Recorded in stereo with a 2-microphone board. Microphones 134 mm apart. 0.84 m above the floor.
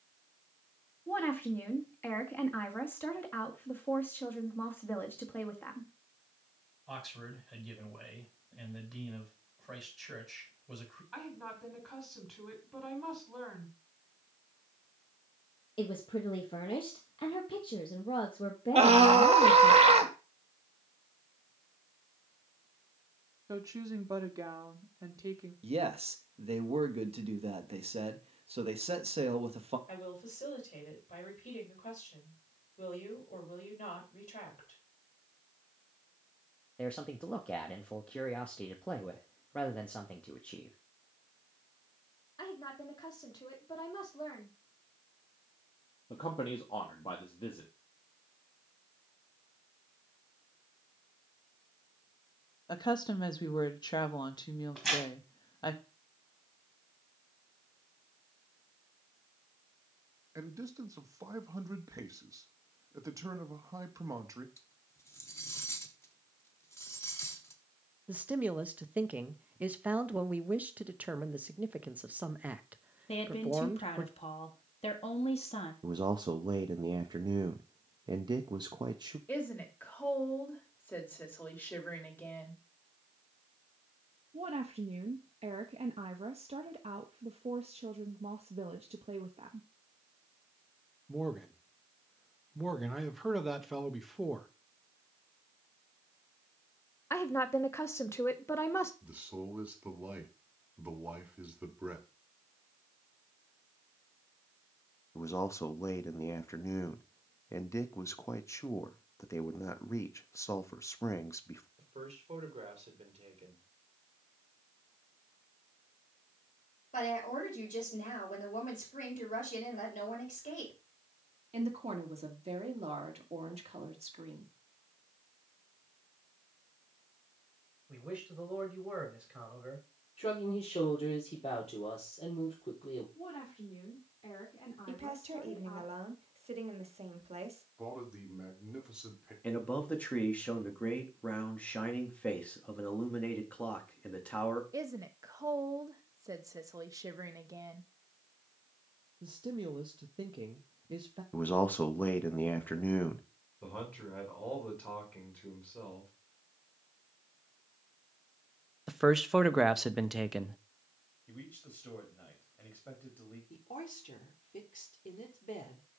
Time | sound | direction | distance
1.1 | a woman speaking | 15° left (ahead or behind) | 1.5 m
6.9 | a man speaking | centre (ahead or behind) | 4.5 m
11.1 | a woman speaking | centre (ahead or behind) | 4.5 m
15.8 | a woman speaking | 40° left (ahead or behind) | 1.1 m
18.8 | a scream | 50° right (ahead or behind) | 1.4 m
23.5 | a woman speaking | 25° right (ahead or behind) | 1.1 m
25.6 | a man speaking | 50° right (ahead or behind) | 1.0 m
29.9 | a woman speaking | 80° left | 4 m
36.8 | a man speaking | 10° left (ahead or behind) | 0.8 m
42.4 | a woman speaking | 35° left (ahead or behind) | 2 m
46.1 | a man speaking | 40° left (ahead or behind) | 0.9 m
52.7 | a woman speaking | 35° left (ahead or behind) | 0.8 m
54.8 | tearing paper | centre (ahead or behind) | 4 m
60.4 | a man speaking | 25° right (ahead or behind) | 1.0 m
64.6 | cutlery clinking | 20° left (ahead or behind) | 0.8 m
68.1 | a man speaking | 10° right (ahead or behind) | 0.6 m
73.1 | a woman speaking | 50° left (ahead or behind) | 1.4 m
75.8 | a man speaking | 35° right (ahead or behind) | 0.5 m
79.3 | a woman speaking | 15° left (ahead or behind) | 2 m
84.3 | a woman speaking | 50° right (ahead or behind) | 0.8 m
91.1 | a man speaking | centre (ahead or behind) | 1.0 m
97.1 | a woman speaking | 20° left (ahead or behind) | 0.9 m
99.0 | a man speaking | 10° right (ahead or behind) | 1.3 m
105.2 | a man speaking | 20° left (ahead or behind) | 0.7 m
111.8 | a man speaking | 55° right (ahead or behind) | 2.5 m
116.9 | a woman speaking | 80° left | 4 m
121.5 | a woman speaking | 50° right (ahead or behind) | 1.7 m
127.9 | a man speaking | 10° right (ahead or behind) | 3.5 m
130.2 | a woman speaking | 55° left (ahead or behind) | 2.5 m
133.2 | a woman speaking | 45° left (ahead or behind) | 2 m
134.9 | a woman speaking | 50° right (ahead or behind) | 1.2 m
137.8 | a man speaking | 5° right (ahead or behind) | 2.5 m
139.4 | a man speaking | 10° left (ahead or behind) | 1.6 m
144.7 | a woman speaking | 25° right (ahead or behind) | 0.7 m
149.2 | a man speaking | 35° right (ahead or behind) | 0.8 m
151.3 | a man speaking | 15° left (ahead or behind) | 0.8 m
153.6 | a man speaking | 10° left (ahead or behind) | 4 m
158.9 | a man speaking | centre (ahead or behind) | 0.5 m
161.3 | a man speaking | 15° left (ahead or behind) | 3.5 m
163.5 | a woman speaking | 75° left (ahead or behind) | 2.0 m